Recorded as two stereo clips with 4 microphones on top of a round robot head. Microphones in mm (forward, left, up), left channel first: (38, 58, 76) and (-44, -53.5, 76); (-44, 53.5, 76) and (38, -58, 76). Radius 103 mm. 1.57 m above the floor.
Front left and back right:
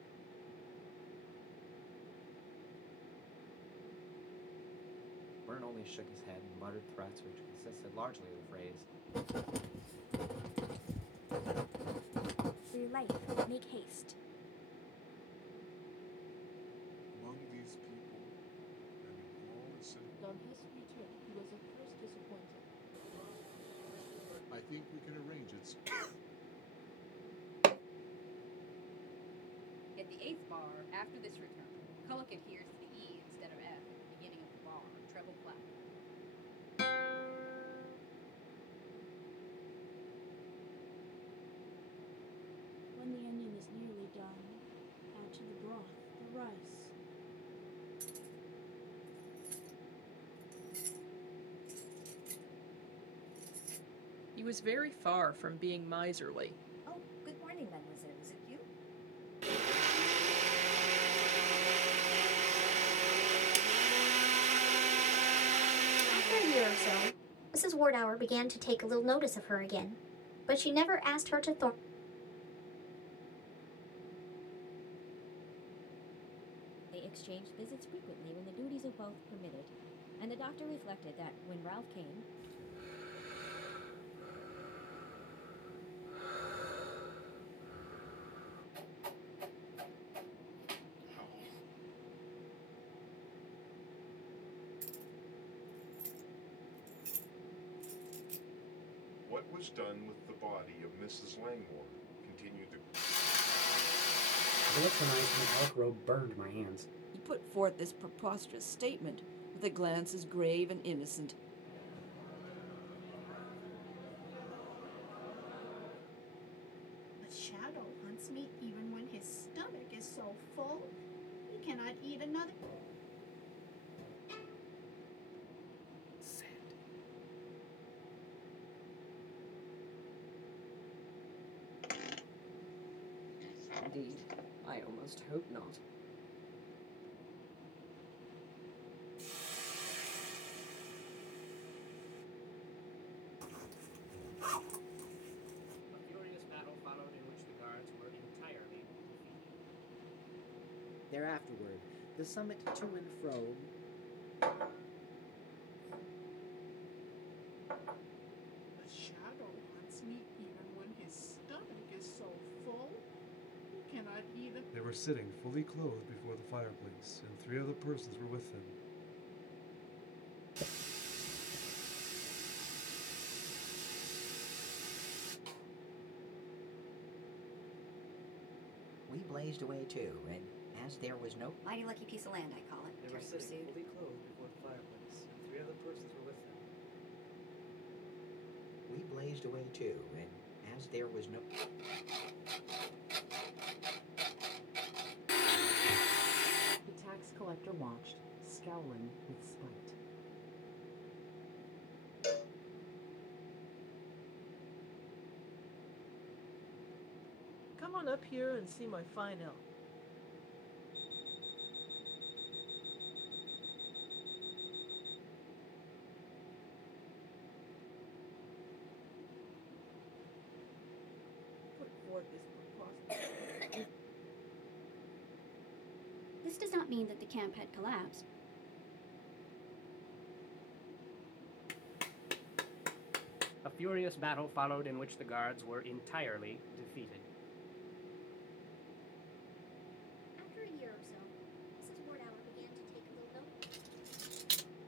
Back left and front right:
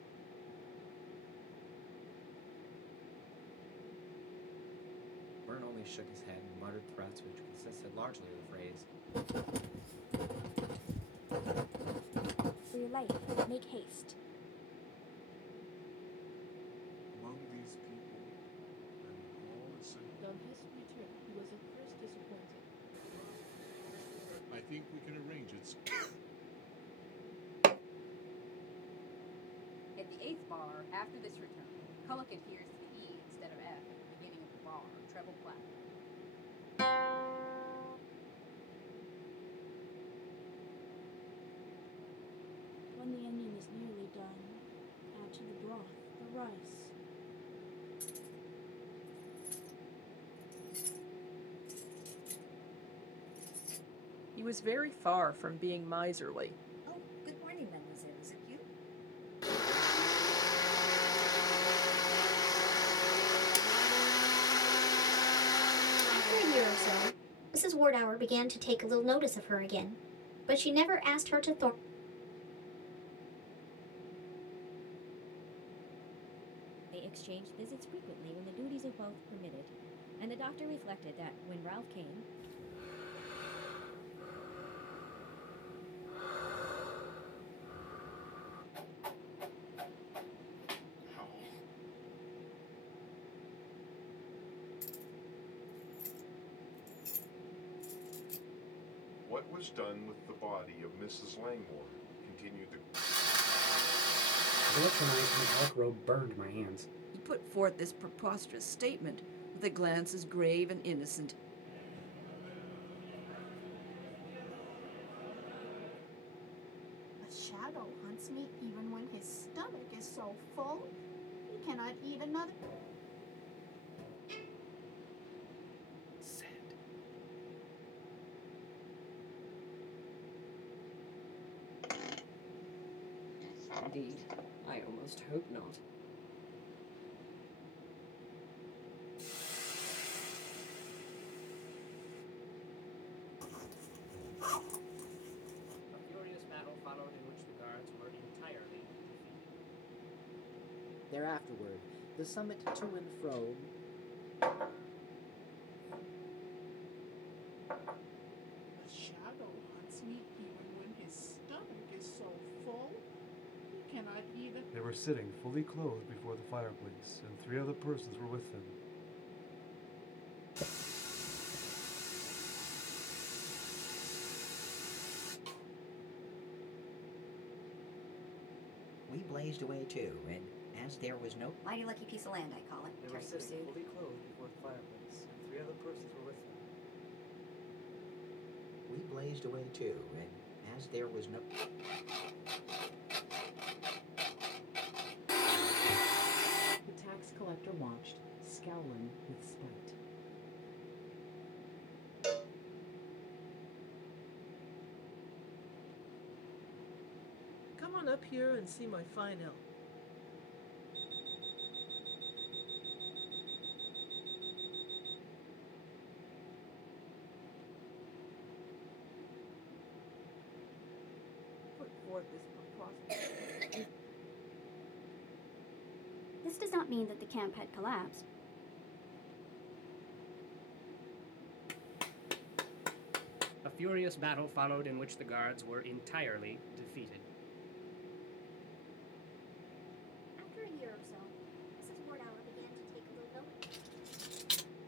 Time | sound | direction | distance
5.5 | a man speaking | 45° right | 0.8 m
9.1 | writing | 35° right | 1.0 m
12.7 | a woman speaking | 65° left | 0.5 m
17.1 | a man speaking | 130° right | 2.5 m
20.2 | a woman speaking | 5° right | 1.2 m
22.9 | frying | 70° right | 1.3 m
24.5 | a man speaking | 15° right | 0.8 m
25.9 | a cough | 50° right | 1.3 m
27.6 | hammering | 90° right | 0.6 m
30.0 | a woman speaking | 160° right | 0.9 m
36.8 | a guitar | 50° left | 1.2 m
43.0 | a woman speaking | 175° right | 2.5 m
48.0 | keys jangling | 155° right | 2.5 m
54.4 | a woman speaking | 125° right | 0.6 m
56.9 | a woman speaking | 25° right | 1.9 m
59.4 | a blender | 170° right | 0.5 m
66.1 | a woman speaking | 20° right | 2 m
76.9 | a woman speaking | 5° right | 0.6 m
82.4 | breathing | 155° right | 2.5 m
88.7 | a whoosh | 155° right | 1.2 m
94.8 | keys jangling | 165° right | 1.1 m
99.3 | a man speaking | 155° right | 2.5 m
102.9 | sawing | 5° left | 1.1 m
104.7 | a man speaking | 90° right | 1.3 m
107.1 | a woman speaking | 70° right | 0.6 m
111.6 | a microwave | 10° right | 0.7 m
117.2 | a woman speaking | 15° left | 1.9 m
122.6 | tapping | 20° left | 1.5 m
124.3 | a violin | 20° right | 1.6 m
126.2 | whispering | 40° left | 0.8 m
131.8 | a squeak | 65° left | 0.5 m
133.8 | a man speaking | 170° left | 1.2 m
139.2 | a hiss | 175° right | 1.7 m
143.4 | a zipper | 165° right | 3 m
145.9 | a man speaking | 170° right | 3 m
151.1 | a man speaking | 65° left | 0.5 m
152.7 | a clink | 135° right | 2.5 m
158.8 | a woman speaking | straight ahead | 1.9 m
164.7 | a man speaking | 45° left | 1.1 m
170.6 | a running tap | 160° right | 0.9 m
175.5 | a snare drum | 100° right | 1.5 m
179.1 | a man speaking | 175° left | 1.1 m
181.6 | a woman speaking | 160° right | 2.5 m
183.0 | a man speaking | 160° right | 2 m
188.9 | a man speaking | 5° left | 1.6 m
191.5 | an alarm clock | 150° right | 1.6 m
195.3 | a blender | 60° left | 0.5 m
196.9 | a woman speaking | 160° left | 0.8 m
202.2 | a cowbell | 35° left | 1.6 m
207.8 | a woman speaking | 140° left | 0.7 m
210.9 | an alarm clock | 20° right | 1.2 m
221.6 | a woman speaking | 160° right | 0.7 m
223.1 | a cough | 25° right | 1.0 m
226.4 | a woman speaking | 155° right | 0.9 m
231.7 | a clap | 70° left | 0.7 m
233.6 | a man speaking | 25° right | 0.7 m
240.4 | a woman speaking | 25° left | 1.2 m
243.6 | keys jangling | 140° right | 0.9 m